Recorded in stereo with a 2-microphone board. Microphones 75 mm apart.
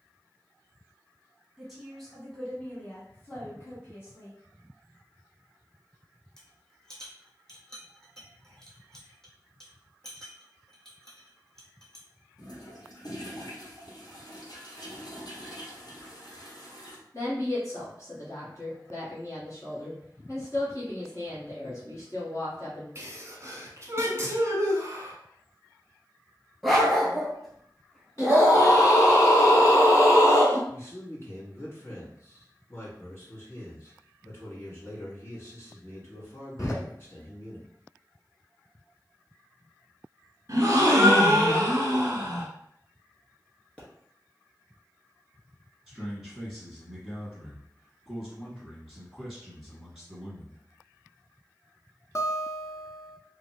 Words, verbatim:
The tears of the good Amelia flowed copiously. Then be it so, said the doctor, clapping me on the shoulder, and still keeping his hand there as we still walked up and... We soon became good friends. My purse was his, but twenty years later he assisted me to a far greater extent in Munich. Strange faces in the guardroom caused wonderings and questions amongst the women.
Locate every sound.
1.6 s a woman speaking: 5° right (ahead or behind), 1.3 m; by 4.4 s 40° left (ahead or behind), 1.8 m
6.4 s a rattle: 5° left (ahead or behind), 1.1 m
12.4 s a toilet flushing: 65° left (ahead or behind), 1.6 m
17.1 s a woman speaking: 45° left (ahead or behind), 1.6 m
22.9 s a sneeze: 40° right (ahead or behind), 1.3 m
26.6 s a dog barking: centre (ahead or behind), 0.8 m
28.2 s a scream: 40° left (ahead or behind), 1.6 m
30.7 s a man speaking: 35° left (ahead or behind), 1.7 m
36.6 s a door slam: 45° left (ahead or behind), 1.2 m
40.5 s a gasp: 50° right (ahead or behind), 1.1 m
43.8 s a pop: 20° left (ahead or behind), 1.2 m
45.9 s a man speaking: centre (ahead or behind), 1.7 m
52.1 s a guitar: 45° left (ahead or behind), 0.6 m